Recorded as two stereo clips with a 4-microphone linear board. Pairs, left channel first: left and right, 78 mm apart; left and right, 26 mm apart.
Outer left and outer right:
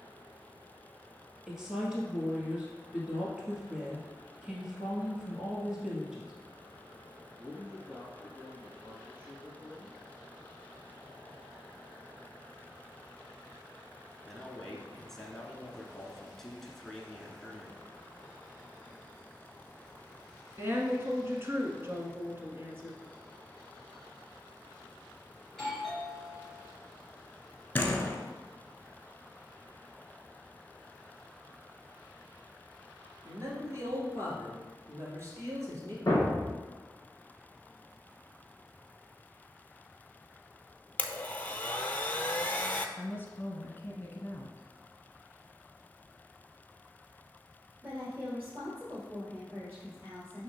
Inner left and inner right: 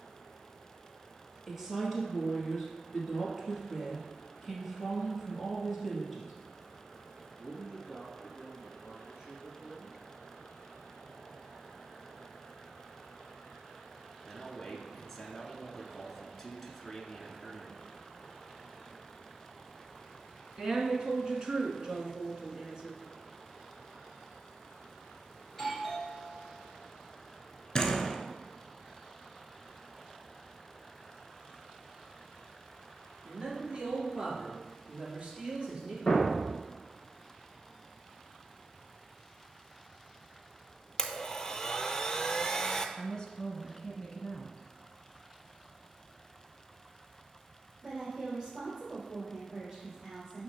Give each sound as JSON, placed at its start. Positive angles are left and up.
{"t": 1.5, "sound": "a woman speaking", "side_deg": -10, "distance_m": 2.5}
{"t": 7.4, "sound": "a man speaking", "side_deg": -20, "distance_m": 2.5}
{"t": 14.3, "sound": "a man speaking", "side_deg": 5, "distance_m": 1.3}
{"t": 20.6, "sound": "a woman speaking", "side_deg": -30, "distance_m": 1.4}
{"t": 25.5, "sound": "a doorbell", "side_deg": 5, "distance_m": 2.5}
{"t": 27.8, "sound": "a door slam", "side_deg": 20, "distance_m": 1.1}
{"t": 33.2, "sound": "a man speaking", "side_deg": -40, "distance_m": 2.5}
{"t": 36.1, "sound": "a thud", "side_deg": 40, "distance_m": 2.5}
{"t": 41.0, "sound": "a blender", "side_deg": 20, "distance_m": 0.6}
{"t": 43.0, "sound": "a woman speaking", "side_deg": 25, "distance_m": 1.3}
{"t": 47.8, "sound": "a woman speaking", "side_deg": -25, "distance_m": 2.5}